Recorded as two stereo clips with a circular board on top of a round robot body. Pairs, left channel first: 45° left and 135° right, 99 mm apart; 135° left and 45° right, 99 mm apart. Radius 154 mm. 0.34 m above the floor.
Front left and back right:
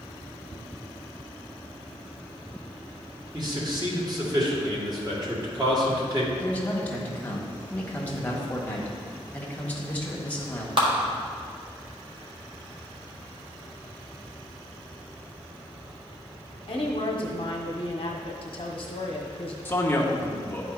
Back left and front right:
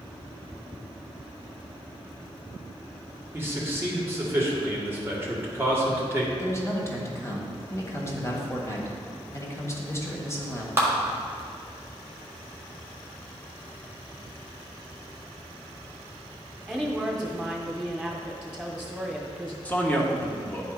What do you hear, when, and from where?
3.3 s a man speaking: 105° right, 2.0 m
6.4 s a man speaking: 105° left, 1.7 m
10.8 s a clap: 110° right, 1.7 m
16.7 s a woman speaking: 35° left, 1.4 m
19.6 s a man speaking: 85° left, 1.2 m